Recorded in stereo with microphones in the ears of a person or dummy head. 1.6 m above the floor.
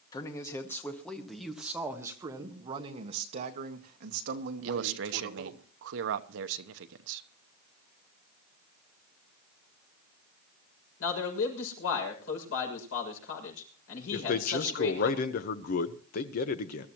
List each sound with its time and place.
0.1 s a man speaking: 25° left (ahead or behind), 2.0 m; by 5.6 s 65° right (ahead or behind), 2.5 m
4.6 s a man speaking: 80° right, 0.9 m
11.0 s a man speaking: 85° left, 6.5 m
14.1 s a man speaking: 55° left (ahead or behind), 1.1 m